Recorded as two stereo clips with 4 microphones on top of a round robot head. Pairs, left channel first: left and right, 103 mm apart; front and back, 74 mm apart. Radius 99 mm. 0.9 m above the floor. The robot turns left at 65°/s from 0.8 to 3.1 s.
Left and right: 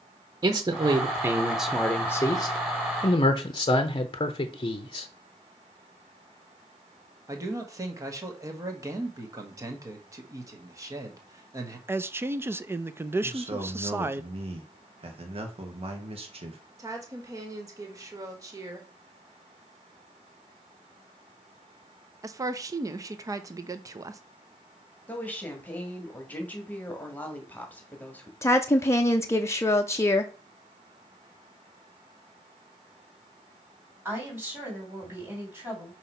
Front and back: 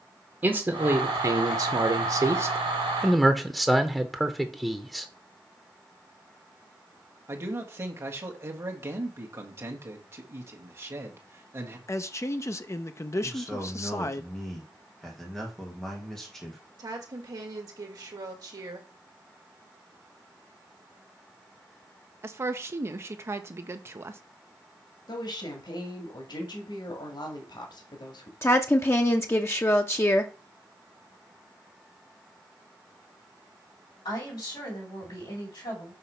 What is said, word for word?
Instantly the pain and smarting ceased, and the merchant's son had perfect ease. I do not think I shall ever again be contented to eat in the shed, and As changes in the conditions of Whoso knoweth society me hath enough of my mischief. Todd's companions gave a shrill cheer. As far as she knew, she tried to be good to us. So is champagne, or ginger beer, or lollipops for those who... Todd's companions gave a shrill cheer. I am sure there won't be any trouble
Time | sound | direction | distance
0.4 | a man speaking | 125° right | 0.7 m
7.3 | a man speaking | 140° right | 1.3 m
11.9 | a man speaking | 30° right | 0.6 m
13.2 | a man speaking | 85° right | 1.3 m
16.8 | a woman speaking | 145° right | 1.4 m
22.2 | a woman speaking | 135° right | 0.7 m
25.1 | a woman speaking | 15° left | 1.8 m
28.4 | a woman speaking | 35° left | 0.6 m
34.0 | a woman speaking | 20° right | 4.5 m